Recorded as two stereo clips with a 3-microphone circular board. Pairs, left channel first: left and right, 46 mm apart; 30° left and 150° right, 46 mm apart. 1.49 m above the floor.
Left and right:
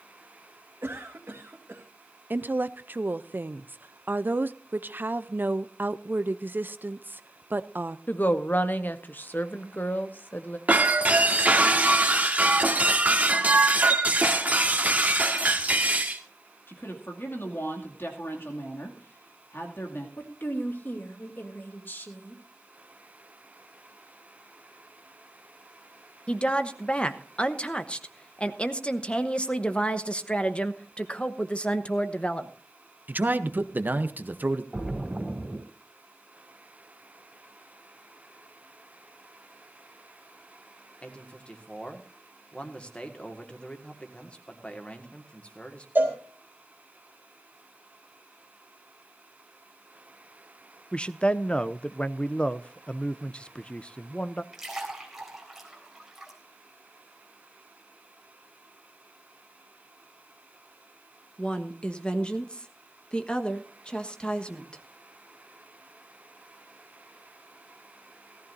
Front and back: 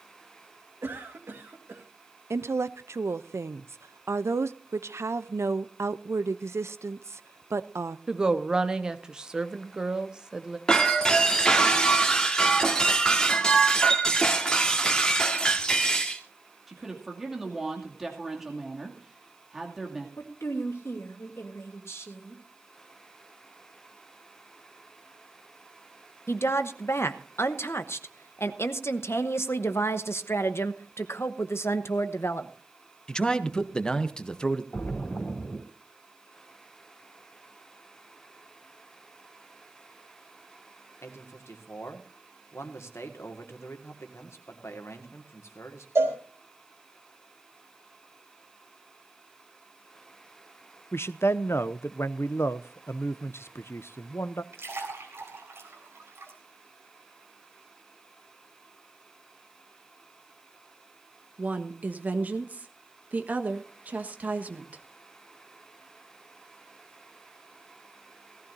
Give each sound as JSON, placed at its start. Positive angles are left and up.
{"t": 0.8, "sound": "a cough", "azimuth_deg": -130, "distance_m": 1.8}
{"t": 2.3, "sound": "a woman speaking", "azimuth_deg": -140, "distance_m": 0.6}
{"t": 8.1, "sound": "a woman speaking", "azimuth_deg": 135, "distance_m": 1.1}
{"t": 10.7, "sound": "breaking glass", "azimuth_deg": -40, "distance_m": 1.6}
{"t": 16.7, "sound": "a woman speaking", "azimuth_deg": 125, "distance_m": 2.5}
{"t": 20.2, "sound": "a woman speaking", "azimuth_deg": 50, "distance_m": 3.0}
{"t": 26.3, "sound": "a woman speaking", "azimuth_deg": 25, "distance_m": 1.0}
{"t": 33.1, "sound": "a man speaking", "azimuth_deg": -45, "distance_m": 0.8}
{"t": 34.7, "sound": "a splash", "azimuth_deg": -15, "distance_m": 2.5}
{"t": 41.0, "sound": "a man speaking", "azimuth_deg": 25, "distance_m": 1.9}
{"t": 46.0, "sound": "a cowbell", "azimuth_deg": -135, "distance_m": 3.5}
{"t": 50.9, "sound": "a man speaking", "azimuth_deg": 25, "distance_m": 0.5}
{"t": 54.5, "sound": "a splash", "azimuth_deg": -175, "distance_m": 3.5}
{"t": 61.4, "sound": "a woman speaking", "azimuth_deg": 155, "distance_m": 1.4}